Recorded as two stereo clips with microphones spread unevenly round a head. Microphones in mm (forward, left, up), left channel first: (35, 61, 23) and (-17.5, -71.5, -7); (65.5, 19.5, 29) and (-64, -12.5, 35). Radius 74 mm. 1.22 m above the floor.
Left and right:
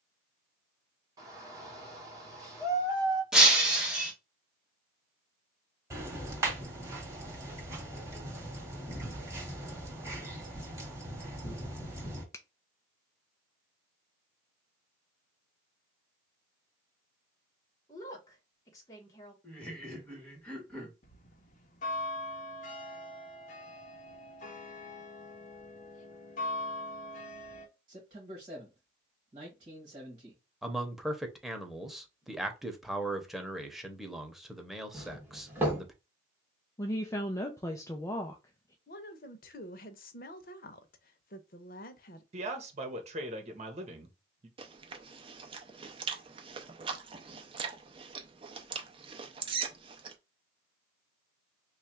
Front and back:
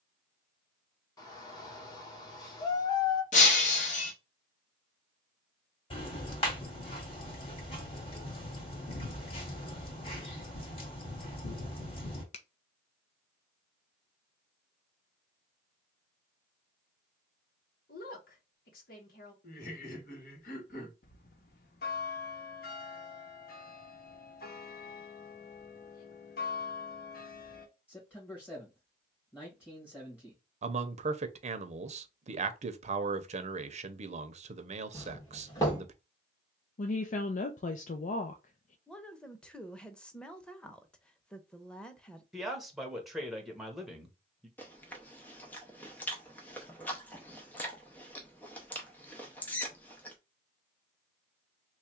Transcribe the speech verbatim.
Among perfect animals, the active power of generation belongs to the male sex. The When he found no place to walk. He asks by what trade I get my living.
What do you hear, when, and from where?
1.2 s a shout: 50° right, 1.9 m
3.3 s breaking glass: 20° right, 1.2 m
5.9 s ticking: 40° right, 2 m
12.3 s a finger snap: 10° right, 0.6 m
17.9 s a woman speaking: straight ahead, 1.1 m
19.4 s laughter: 15° right, 1.7 m
21.0 s a bell: 30° left, 0.8 m
27.9 s a man speaking: 60° right, 1.7 m
30.6 s a man speaking: 165° left, 0.7 m
34.9 s a doorbell: 45° right, 1.8 m
36.8 s a woman speaking: 5° right, 0.5 m
38.9 s a woman speaking: 95° left, 0.7 m
42.3 s a man speaking: 75° right, 1.1 m
44.6 s chewing: 65° right, 0.6 m